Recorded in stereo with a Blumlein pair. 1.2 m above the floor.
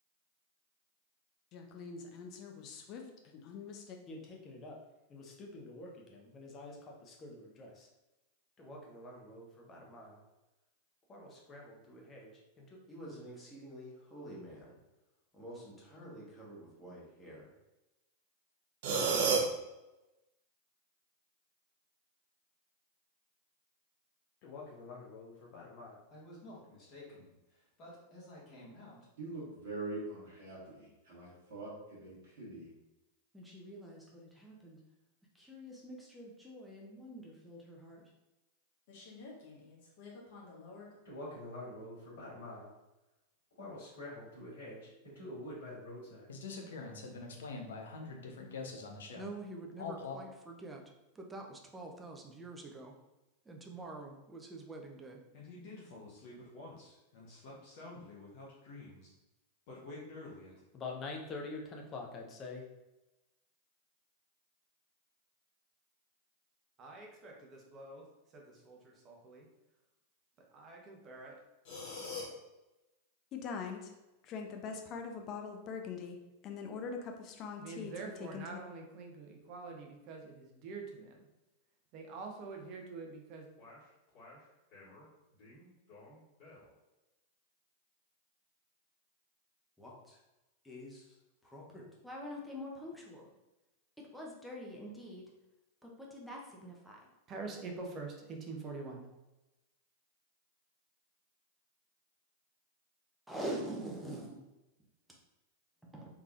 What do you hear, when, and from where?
1.5 s a woman speaking: 40° left, 0.6 m
4.1 s a man speaking: 25° left, 0.9 m
8.6 s a man speaking: 25° left, 1.0 m
12.9 s a man speaking: 10° left, 1.4 m
18.8 s breathing: 50° right, 0.5 m
24.4 s a man speaking: 45° left, 0.7 m
26.1 s a man speaking: 35° left, 1.6 m
29.2 s a man speaking: 50° right, 1.3 m
33.3 s a woman speaking: 5° right, 0.7 m
38.9 s a woman speaking: 50° left, 1.1 m
41.0 s a man speaking: 65° left, 2.0 m
46.3 s a man speaking: 65° left, 0.7 m
49.1 s a woman speaking: 15° right, 0.6 m
55.3 s a man speaking: 45° left, 0.8 m
60.7 s a man speaking: 25° left, 0.7 m
66.8 s a man speaking: 30° right, 0.9 m
71.7 s breathing: 50° left, 1.6 m
73.3 s a woman speaking: 35° left, 0.5 m
77.6 s a man speaking: 40° right, 0.7 m
83.6 s a man speaking: 40° left, 1.9 m
89.8 s a man speaking: 5° left, 1.1 m
92.0 s a woman speaking: straight ahead, 0.7 m
97.3 s a man speaking: 30° right, 0.8 m
103.3 s tape being pulled: 5° right, 0.7 m